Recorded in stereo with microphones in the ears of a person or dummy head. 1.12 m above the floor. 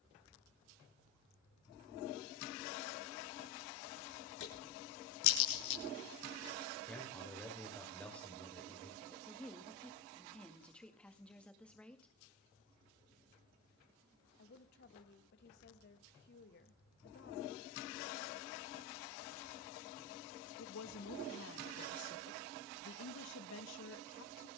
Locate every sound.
4.4 s a crack: 70° left (ahead or behind), 9 m
6.9 s a man speaking: 5° left (ahead or behind), 3.5 m
9.0 s a woman speaking: 5° left (ahead or behind), 1.9 m
14.4 s a woman speaking: 55° left (ahead or behind), 1.9 m
20.6 s a woman speaking: 65° left (ahead or behind), 1.5 m